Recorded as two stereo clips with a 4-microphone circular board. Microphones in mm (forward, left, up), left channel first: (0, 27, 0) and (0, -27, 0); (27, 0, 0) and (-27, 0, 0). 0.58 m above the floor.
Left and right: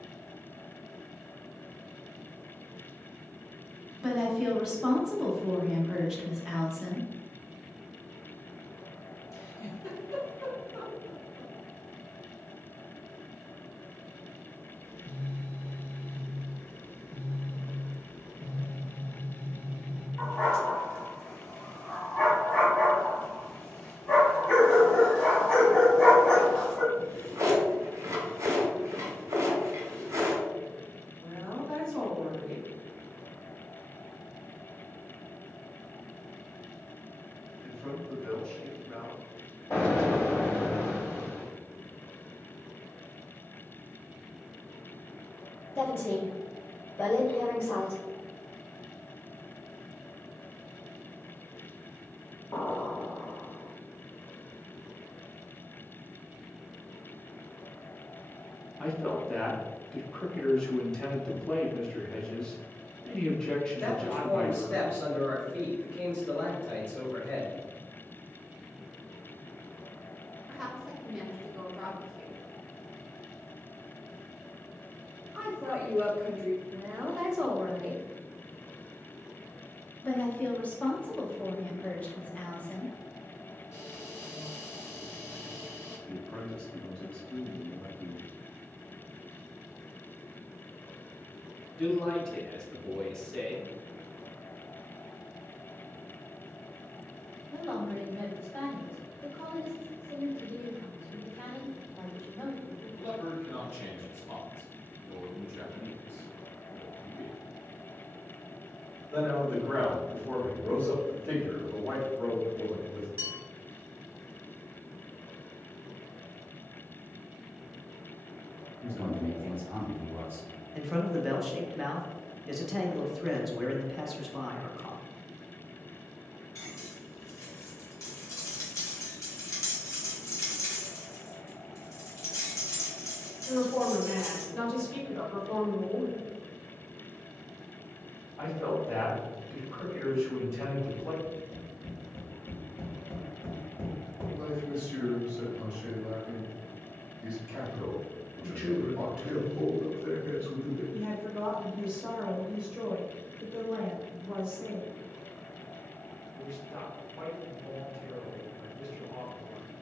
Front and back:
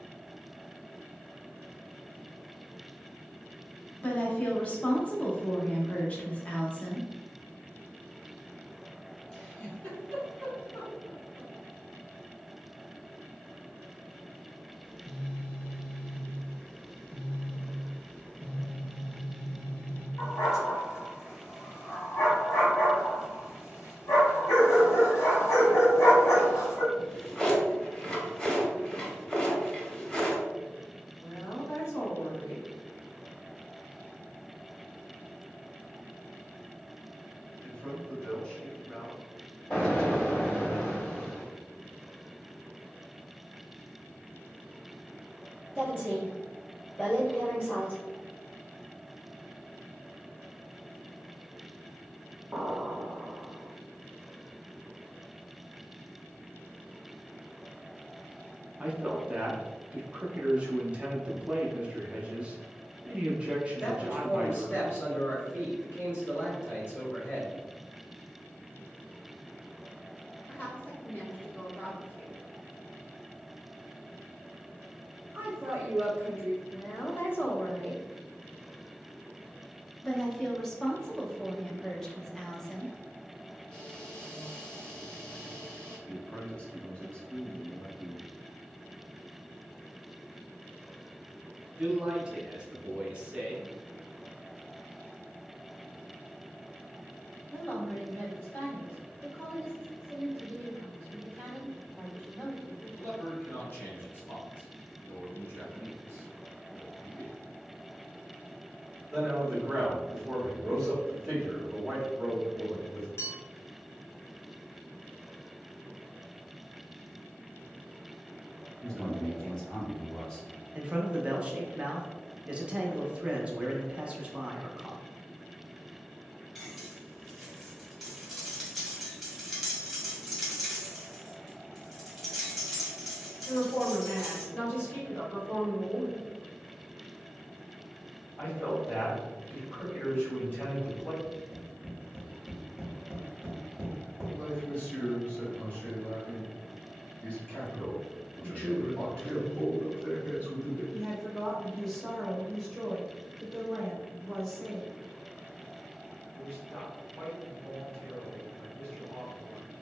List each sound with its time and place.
4.0 s a woman speaking: 25° right, 0.7 m
9.3 s a giggle: 65° left, 1.8 m
14.8 s a phone buzzing: 65° left, 0.7 m
20.2 s a dog barking: 15° left, 1.0 m
26.9 s a drawer: 75° right, 0.8 m
31.1 s a woman speaking: 15° left, 1.6 m
37.6 s a man speaking: 45° left, 0.7 m
39.7 s an explosion: 55° left, 1.4 m
45.8 s a woman speaking: 35° left, 1.6 m
52.5 s an explosion: 115° left, 0.6 m
58.8 s a man speaking: 150° left, 0.6 m
63.7 s a man speaking: 35° left, 1.8 m
70.5 s a woman speaking: 15° right, 1.1 m
75.3 s a woman speaking: 150° right, 0.9 m
76.7 s a woman speaking: 25° right, 0.8 m
80.0 s a woman speaking: 70° left, 0.6 m
83.7 s a cupboard door: 70° left, 1.9 m
86.1 s a man speaking: 40° left, 0.9 m
91.8 s a man speaking: 145° left, 0.7 m
97.5 s a woman speaking: 50° left, 1.7 m
103.0 s a man speaking: 50° left, 1.6 m
109.1 s a man speaking: 70° left, 1.3 m
113.2 s a bell: 35° right, 0.8 m
118.8 s a man speaking: 65° right, 1.2 m
120.8 s a man speaking: 165° right, 0.6 m
126.5 s cutlery clinking: 90° left, 1.1 m
133.5 s a woman speaking: 20° left, 1.7 m
138.4 s a man speaking: 60° left, 1.9 m
141.2 s tapping: 105° left, 1.0 m
144.3 s a man speaking: 35° right, 1.3 m
148.4 s a man speaking: 50° left, 1.4 m
150.9 s a woman speaking: 85° right, 0.8 m
156.3 s a man speaking: 55° left, 2.0 m